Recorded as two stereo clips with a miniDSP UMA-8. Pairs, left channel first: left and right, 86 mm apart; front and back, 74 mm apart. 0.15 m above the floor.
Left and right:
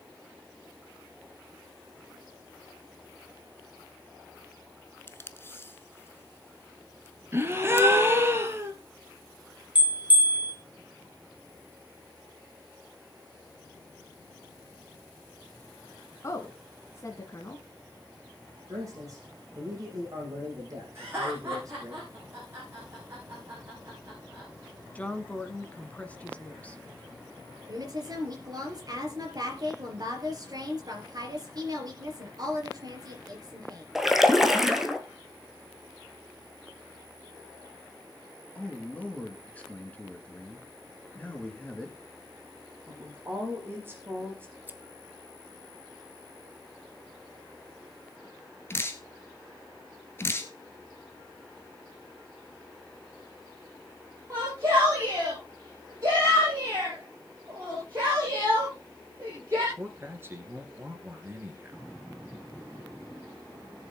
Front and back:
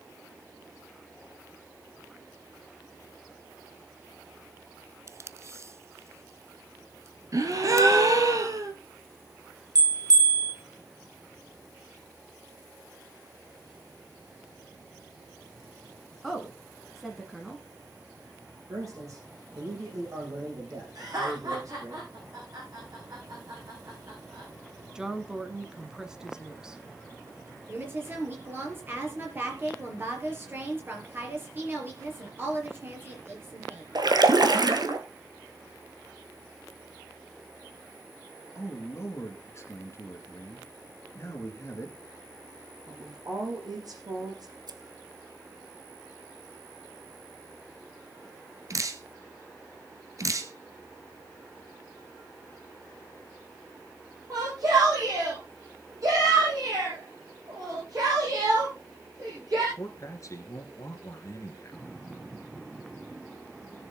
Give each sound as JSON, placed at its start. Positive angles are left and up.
{"t": 5.1, "sound": "tape being pulled", "azimuth_deg": 145, "distance_m": 0.5}
{"t": 7.3, "sound": "a gasp", "azimuth_deg": -150, "distance_m": 1.5}
{"t": 9.8, "sound": "a bell", "azimuth_deg": -160, "distance_m": 1.9}
{"t": 16.2, "sound": "a woman speaking", "azimuth_deg": 95, "distance_m": 1.2}
{"t": 18.7, "sound": "a man speaking", "azimuth_deg": -140, "distance_m": 7.0}
{"t": 20.9, "sound": "laughter", "azimuth_deg": -150, "distance_m": 9.5}
{"t": 24.9, "sound": "a woman speaking", "azimuth_deg": 120, "distance_m": 1.0}
{"t": 27.7, "sound": "a woman speaking", "azimuth_deg": -125, "distance_m": 3.5}
{"t": 34.0, "sound": "a splash", "azimuth_deg": -175, "distance_m": 1.2}
{"t": 38.5, "sound": "a man speaking", "azimuth_deg": 25, "distance_m": 2.0}
{"t": 42.9, "sound": "a woman speaking", "azimuth_deg": -155, "distance_m": 6.5}
{"t": 44.7, "sound": "scissors", "azimuth_deg": -160, "distance_m": 0.8}
{"t": 48.7, "sound": "dripping", "azimuth_deg": 150, "distance_m": 1.4}
{"t": 54.3, "sound": "a shout", "azimuth_deg": -140, "distance_m": 6.0}
{"t": 59.8, "sound": "a man speaking", "azimuth_deg": -30, "distance_m": 2.0}